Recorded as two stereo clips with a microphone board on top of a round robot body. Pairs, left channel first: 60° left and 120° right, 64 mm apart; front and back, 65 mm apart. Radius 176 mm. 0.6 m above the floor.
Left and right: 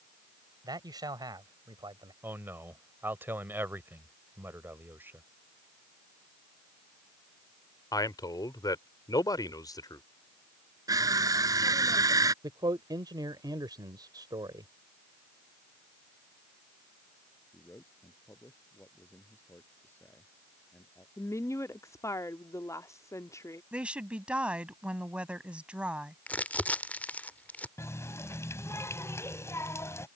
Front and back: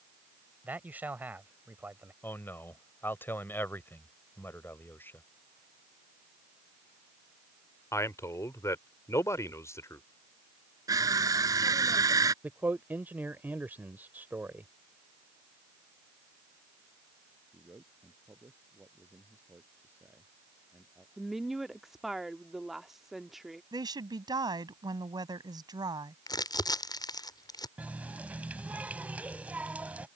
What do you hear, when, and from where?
0.6 s a man speaking: 115° right
2.2 s a man speaking: 60° right
7.9 s a man speaking: 45° left
10.9 s crushing: 150° right
12.4 s a man speaking: 120° right
17.5 s a man speaking: 115° left
21.2 s a woman speaking: 95° left
23.7 s a woman speaking: 165° left
26.3 s crumpling: 5° right
27.8 s a running tap: 110° left